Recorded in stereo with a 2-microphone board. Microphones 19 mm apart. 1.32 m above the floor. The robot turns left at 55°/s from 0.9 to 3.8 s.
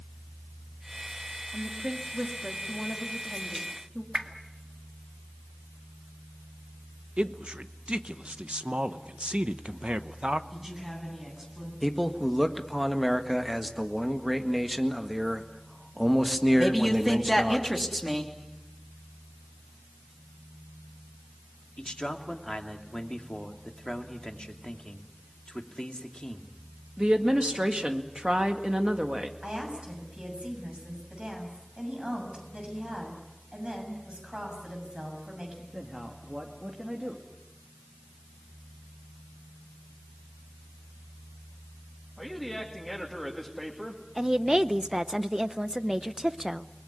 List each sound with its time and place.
1.5 s a woman speaking: 70° right, 3 m; by 4.0 s 165° left, 3 m
4.1 s a whoosh: 65° right (ahead or behind), 1.8 m
7.2 s a man speaking: 85° right, 1.1 m
10.5 s a woman speaking: 25° right (ahead or behind), 9 m
11.8 s a man speaking: 10° right (ahead or behind), 1.6 m
16.6 s a man speaking: 10° left (ahead or behind), 3 m
21.8 s a man speaking: 60° left (ahead or behind), 2.5 m
27.0 s a woman speaking: 65° right (ahead or behind), 1.8 m
29.4 s a woman speaking: 65° right (ahead or behind), 7 m
35.7 s a man speaking: 50° right (ahead or behind), 2.5 m
42.2 s a man speaking: 5° left (ahead or behind), 2.5 m
44.2 s a woman speaking: 45° right (ahead or behind), 0.7 m